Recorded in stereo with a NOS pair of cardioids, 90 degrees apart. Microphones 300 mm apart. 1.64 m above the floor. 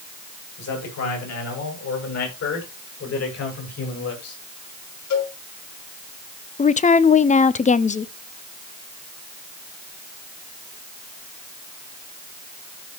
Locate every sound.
0.6 s a man speaking: 60° left, 8 m; by 4.4 s 50° left, 6 m
5.1 s a cowbell: 65° left, 9.5 m
6.6 s a woman speaking: 25° left, 0.7 m